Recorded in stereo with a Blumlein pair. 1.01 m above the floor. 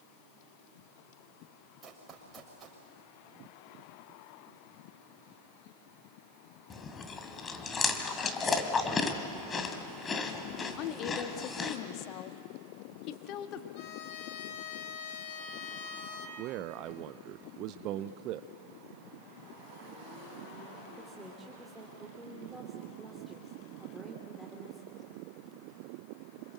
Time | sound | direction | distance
1.8 | running footsteps | 20° right | 6.5 m
6.7 | chewing | 20° left | 2 m
10.8 | a woman speaking | 40° left | 1.6 m
13.8 | a violin | 45° left | 2.5 m
16.4 | a man speaking | 40° right | 0.6 m
21.0 | a woman speaking | 10° right | 3 m